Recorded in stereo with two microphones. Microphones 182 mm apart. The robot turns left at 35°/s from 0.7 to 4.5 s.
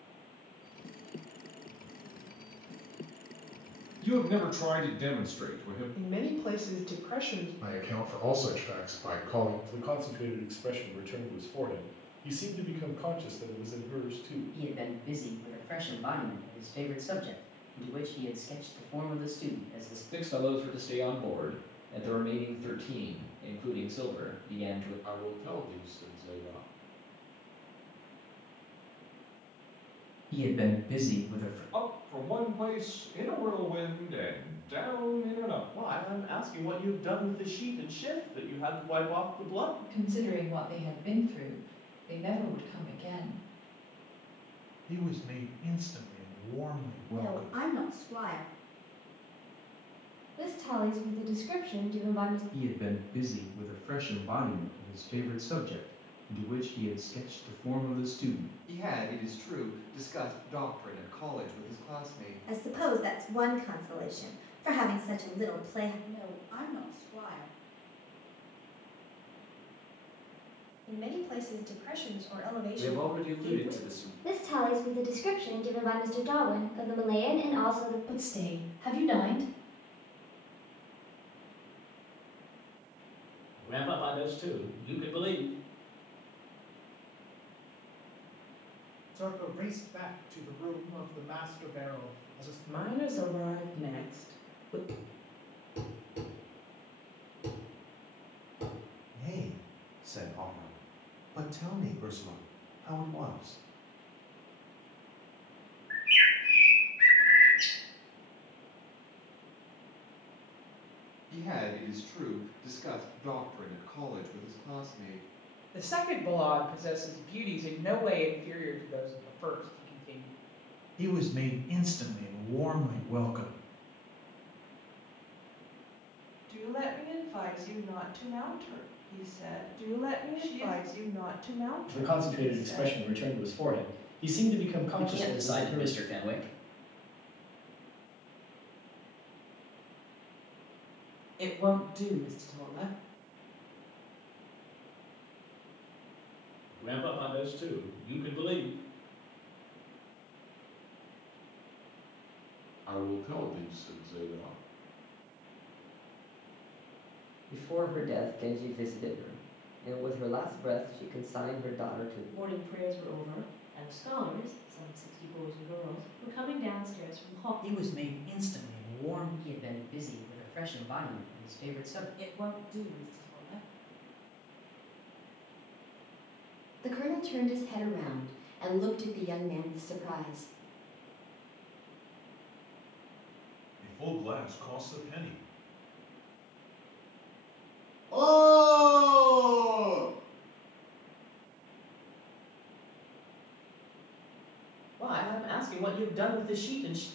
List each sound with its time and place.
4.0 s a man speaking: 30° right (ahead or behind), 1.4 m
6.0 s a woman speaking: 25° left (ahead or behind), 1.0 m
7.6 s a man speaking: 15° right (ahead or behind), 0.9 m
9.6 s a man speaking: 5° right (ahead or behind), 1.1 m
14.5 s a man speaking: 10° left (ahead or behind), 1.6 m
20.1 s a man speaking: 40° right (ahead or behind), 1.2 m
25.0 s a man speaking: 45° right (ahead or behind), 1.3 m
30.3 s a man speaking: 20° left (ahead or behind), 1.1 m
31.7 s a man speaking: 35° right (ahead or behind), 1.8 m
35.7 s a man speaking: 45° left (ahead or behind), 1.1 m
39.8 s a woman speaking: 45° right (ahead or behind), 1.9 m
44.9 s a man speaking: 10° right (ahead or behind), 1.1 m
47.1 s a woman speaking: 45° right (ahead or behind), 1.9 m
50.4 s a woman speaking: 30° right (ahead or behind), 1.0 m
52.5 s a man speaking: 20° right (ahead or behind), 1.6 m
58.7 s a woman speaking: 5° left (ahead or behind), 1.4 m
62.5 s a woman speaking: 35° right (ahead or behind), 1.3 m
66.0 s a woman speaking: 30° left (ahead or behind), 1.4 m
70.9 s a woman speaking: 20° right (ahead or behind), 1.3 m
72.8 s a man speaking: 10° right (ahead or behind), 1.2 m
74.2 s a woman speaking: 15° left (ahead or behind), 1.0 m
78.1 s a woman speaking: 10° left (ahead or behind), 1.9 m
83.6 s a man speaking: 15° left (ahead or behind), 1.2 m
89.2 s a man speaking: 20° right (ahead or behind), 1.1 m
92.7 s a woman speaking: 10° left (ahead or behind), 0.9 m
94.9 s a thud: 80° right, 1.7 m
99.1 s a man speaking: 20° right (ahead or behind), 1.1 m
105.9 s a bird: 5° right (ahead or behind), 1.3 m
111.3 s a woman speaking: 35° right (ahead or behind), 1.4 m
115.7 s a woman speaking: 15° left (ahead or behind), 0.9 m
121.0 s a man speaking: 5° left (ahead or behind), 0.9 m
126.5 s a woman speaking: centre (ahead or behind), 1.8 m
129.8 s a woman speaking: 15° right (ahead or behind), 1.2 m
131.9 s a man speaking: 35° right (ahead or behind), 1.8 m
135.0 s a man speaking: centre (ahead or behind), 1.1 m
141.4 s a woman speaking: 35° right (ahead or behind), 1.3 m
146.7 s a man speaking: 25° left (ahead or behind), 1.1 m
152.9 s a man speaking: 35° left (ahead or behind), 1.4 m
157.5 s a man speaking: 25° right (ahead or behind), 1.0 m
162.3 s a woman speaking: 45° right (ahead or behind), 1.5 m
167.6 s a man speaking: centre (ahead or behind), 0.9 m
169.4 s a man speaking: 45° left (ahead or behind), 1.3 m
172.2 s a woman speaking: 30° right (ahead or behind), 1.1 m
176.8 s a woman speaking: centre (ahead or behind), 1.0 m
183.8 s a man speaking: centre (ahead or behind), 1.2 m
188.1 s a shout: 35° right (ahead or behind), 1.5 m
195.0 s a man speaking: 30° left (ahead or behind), 1.5 m